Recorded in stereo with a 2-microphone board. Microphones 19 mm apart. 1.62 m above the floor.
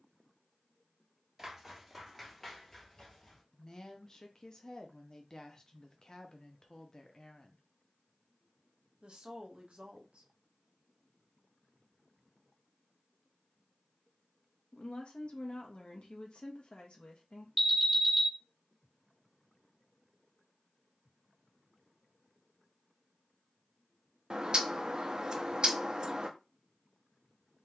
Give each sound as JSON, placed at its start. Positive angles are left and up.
{"t": 1.4, "sound": "footsteps", "side_deg": -25, "distance_m": 2.0}
{"t": 3.5, "sound": "a woman speaking", "side_deg": 35, "distance_m": 0.6}
{"t": 9.0, "sound": "a woman speaking", "side_deg": -80, "distance_m": 1.1}
{"t": 14.7, "sound": "a woman speaking", "side_deg": 65, "distance_m": 1.0}
{"t": 17.6, "sound": "an alarm", "side_deg": 0, "distance_m": 1.2}
{"t": 24.3, "sound": "a bird", "side_deg": -45, "distance_m": 0.7}